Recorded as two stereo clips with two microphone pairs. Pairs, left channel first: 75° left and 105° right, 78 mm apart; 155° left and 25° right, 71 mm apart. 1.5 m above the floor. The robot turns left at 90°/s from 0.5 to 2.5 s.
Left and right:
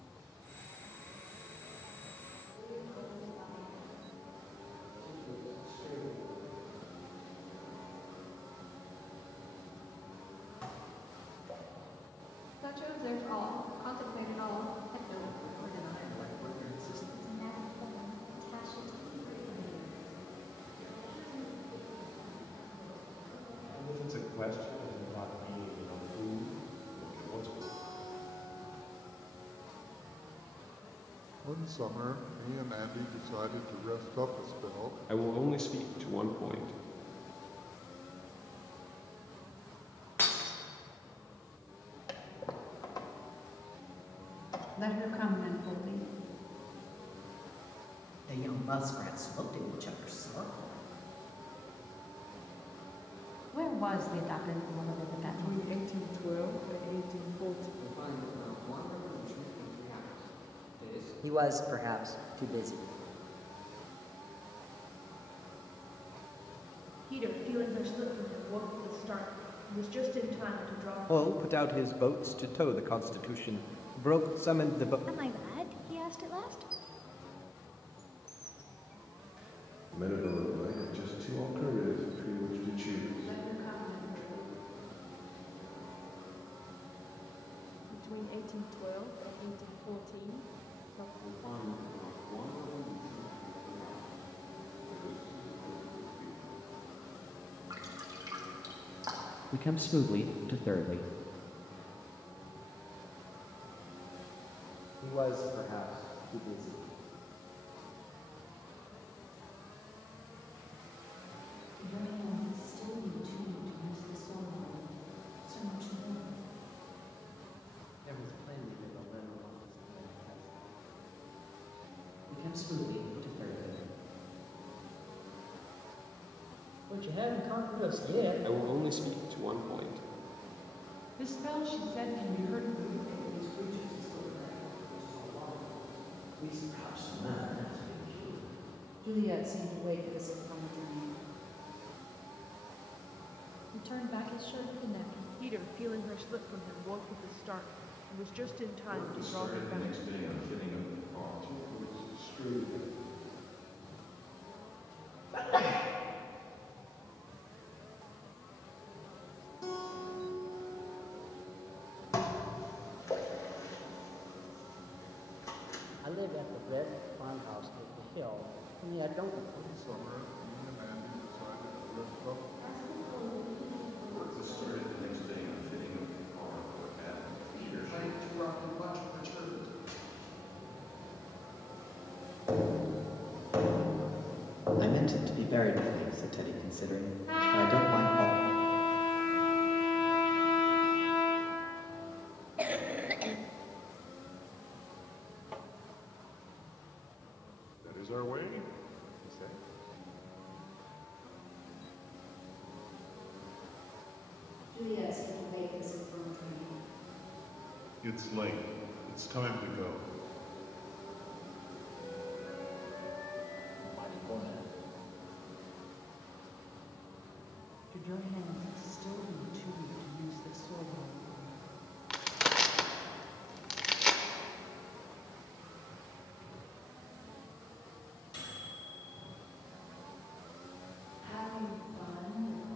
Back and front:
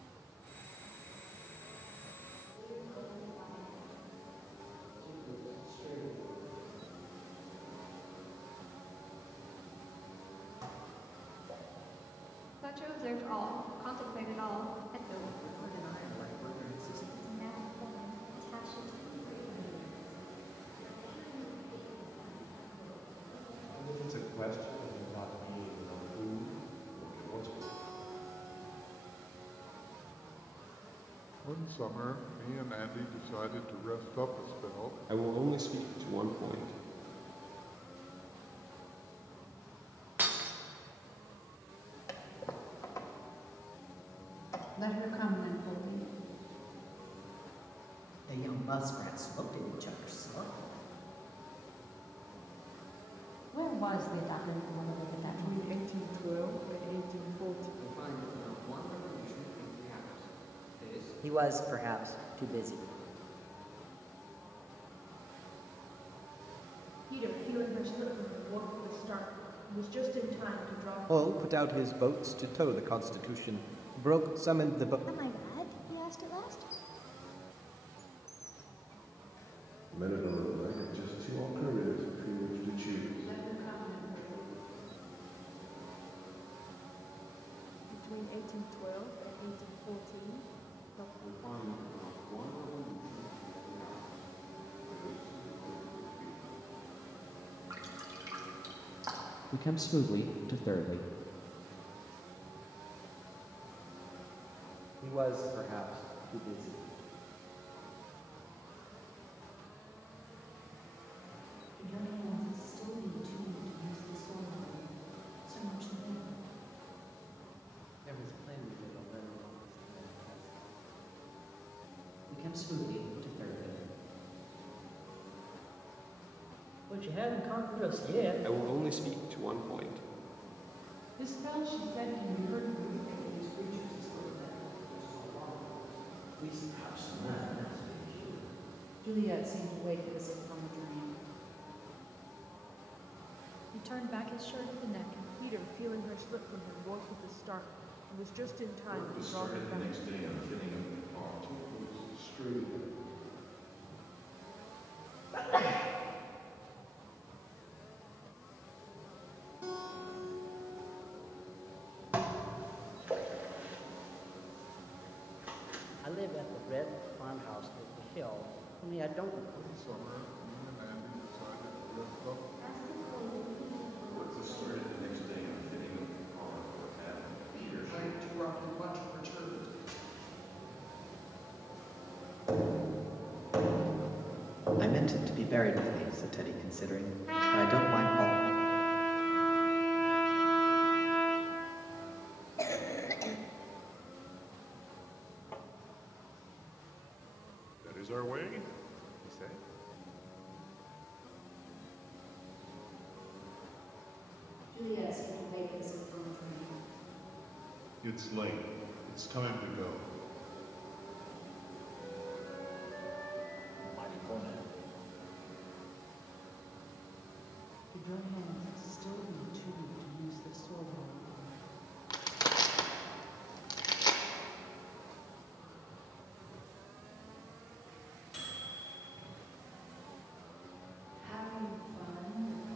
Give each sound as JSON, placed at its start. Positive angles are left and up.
{"t": 2.5, "sound": "a woman speaking", "azimuth_deg": 65, "distance_m": 5.5}
{"t": 5.0, "sound": "a man speaking", "azimuth_deg": 10, "distance_m": 5.0}
{"t": 10.6, "sound": "dishes clattering", "azimuth_deg": -5, "distance_m": 1.6}
{"t": 12.6, "sound": "a woman speaking", "azimuth_deg": 55, "distance_m": 1.9}
{"t": 15.1, "sound": "a man speaking", "azimuth_deg": 100, "distance_m": 2.0}
{"t": 17.1, "sound": "a woman speaking", "azimuth_deg": 45, "distance_m": 3.0}
{"t": 19.0, "sound": "a woman speaking", "azimuth_deg": 100, "distance_m": 5.0}
{"t": 23.7, "sound": "a man speaking", "azimuth_deg": 110, "distance_m": 2.5}
{"t": 27.6, "sound": "a guitar", "azimuth_deg": -65, "distance_m": 1.5}
{"t": 31.4, "sound": "a man speaking", "azimuth_deg": -140, "distance_m": 0.7}
{"t": 35.1, "sound": "a man speaking", "azimuth_deg": -10, "distance_m": 0.6}
{"t": 40.2, "sound": "breaking glass", "azimuth_deg": 25, "distance_m": 0.9}
{"t": 42.1, "sound": "a toilet flushing", "azimuth_deg": 110, "distance_m": 0.9}
{"t": 44.8, "sound": "a woman speaking", "azimuth_deg": 130, "distance_m": 1.8}
{"t": 48.3, "sound": "a woman speaking", "azimuth_deg": 120, "distance_m": 1.9}
{"t": 53.5, "sound": "a woman speaking", "azimuth_deg": 150, "distance_m": 1.2}
{"t": 55.2, "sound": "a woman speaking", "azimuth_deg": 20, "distance_m": 1.2}
{"t": 57.8, "sound": "a man speaking", "azimuth_deg": 75, "distance_m": 2.5}
{"t": 61.2, "sound": "a man speaking", "azimuth_deg": -75, "distance_m": 0.7}
{"t": 67.1, "sound": "a woman speaking", "azimuth_deg": -30, "distance_m": 2.5}
{"t": 71.1, "sound": "a man speaking", "azimuth_deg": 15, "distance_m": 0.5}
{"t": 75.1, "sound": "a woman speaking", "azimuth_deg": 180, "distance_m": 0.6}
{"t": 76.7, "sound": "a squeak", "azimuth_deg": 180, "distance_m": 0.7}
{"t": 79.9, "sound": "a man speaking", "azimuth_deg": -25, "distance_m": 1.4}
{"t": 83.2, "sound": "a woman speaking", "azimuth_deg": 95, "distance_m": 4.5}
{"t": 87.9, "sound": "a woman speaking", "azimuth_deg": 115, "distance_m": 0.8}
{"t": 91.2, "sound": "a man speaking", "azimuth_deg": 85, "distance_m": 1.7}
{"t": 97.7, "sound": "dripping", "azimuth_deg": -65, "distance_m": 1.5}
{"t": 99.5, "sound": "a man speaking", "azimuth_deg": 140, "distance_m": 0.5}
{"t": 105.0, "sound": "a man speaking", "azimuth_deg": 45, "distance_m": 0.8}
{"t": 111.8, "sound": "a woman speaking", "azimuth_deg": 70, "distance_m": 4.5}
{"t": 118.0, "sound": "a woman speaking", "azimuth_deg": 55, "distance_m": 1.3}
{"t": 122.3, "sound": "a man speaking", "azimuth_deg": -60, "distance_m": 3.0}
{"t": 126.9, "sound": "a man speaking", "azimuth_deg": -95, "distance_m": 1.4}
{"t": 128.4, "sound": "a man speaking", "azimuth_deg": -100, "distance_m": 0.9}
{"t": 131.2, "sound": "a woman speaking", "azimuth_deg": -5, "distance_m": 2.0}
{"t": 132.8, "sound": "a man speaking", "azimuth_deg": -20, "distance_m": 4.0}
{"t": 136.7, "sound": "a man speaking", "azimuth_deg": -10, "distance_m": 3.0}
{"t": 139.0, "sound": "a woman speaking", "azimuth_deg": -70, "distance_m": 0.9}
{"t": 143.7, "sound": "a woman speaking", "azimuth_deg": 70, "distance_m": 1.1}
{"t": 145.4, "sound": "a woman speaking", "azimuth_deg": -40, "distance_m": 0.5}
{"t": 148.9, "sound": "a man speaking", "azimuth_deg": 55, "distance_m": 4.0}
{"t": 151.4, "sound": "a man speaking", "azimuth_deg": 70, "distance_m": 3.0}
{"t": 155.3, "sound": "a sneeze", "azimuth_deg": 95, "distance_m": 0.9}
{"t": 159.6, "sound": "a guitar", "azimuth_deg": 35, "distance_m": 1.9}
{"t": 162.1, "sound": "dishes clattering", "azimuth_deg": 35, "distance_m": 1.1}
{"t": 166.0, "sound": "a man speaking", "azimuth_deg": -130, "distance_m": 0.8}
{"t": 169.5, "sound": "a man speaking", "azimuth_deg": -60, "distance_m": 1.3}
{"t": 172.6, "sound": "a woman speaking", "azimuth_deg": -80, "distance_m": 1.9}
{"t": 174.1, "sound": "a man speaking", "azimuth_deg": 20, "distance_m": 3.5}
{"t": 177.5, "sound": "a woman speaking", "azimuth_deg": 75, "distance_m": 5.0}
{"t": 179.9, "sound": "tapping", "azimuth_deg": -50, "distance_m": 3.5}
{"t": 184.8, "sound": "a man speaking", "azimuth_deg": 75, "distance_m": 1.4}
{"t": 187.3, "sound": "a trumpet", "azimuth_deg": 65, "distance_m": 1.5}
{"t": 192.6, "sound": "a cough", "azimuth_deg": -170, "distance_m": 0.6}
{"t": 195.5, "sound": "tapping", "azimuth_deg": -175, "distance_m": 0.6}
{"t": 197.8, "sound": "a man speaking", "azimuth_deg": 60, "distance_m": 0.7}
{"t": 204.7, "sound": "a woman speaking", "azimuth_deg": 110, "distance_m": 5.5}
{"t": 208.0, "sound": "a man speaking", "azimuth_deg": -50, "distance_m": 1.3}
{"t": 211.9, "sound": "a flute", "azimuth_deg": 55, "distance_m": 3.5}
{"t": 213.8, "sound": "a man speaking", "azimuth_deg": 60, "distance_m": 1.9}
{"t": 217.9, "sound": "a woman speaking", "azimuth_deg": 125, "distance_m": 1.5}
{"t": 222.1, "sound": "crushing", "azimuth_deg": 155, "distance_m": 0.8}
{"t": 228.3, "sound": "a microwave", "azimuth_deg": 60, "distance_m": 4.0}
{"t": 231.2, "sound": "a woman speaking", "azimuth_deg": 55, "distance_m": 3.5}